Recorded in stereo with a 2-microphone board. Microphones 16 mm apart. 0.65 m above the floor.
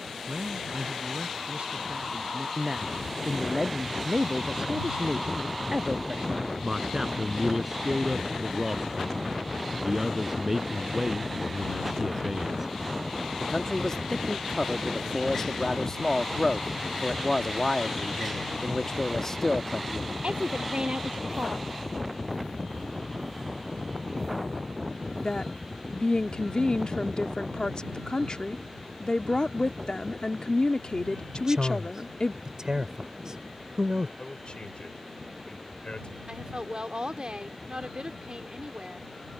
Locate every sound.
0.3 s a man speaking: 85° right; by 2.5 s 80° right
2.6 s a man speaking: 40° right (ahead or behind)
6.6 s a man speaking: 20° right (ahead or behind)
13.4 s a man speaking: 30° left (ahead or behind)
20.2 s a woman speaking: 80° right
25.2 s a woman speaking: 60° left (ahead or behind)
31.3 s a man speaking: 40° right (ahead or behind)
34.2 s a man speaking: 70° left (ahead or behind)
36.3 s a woman speaking: 65° right (ahead or behind)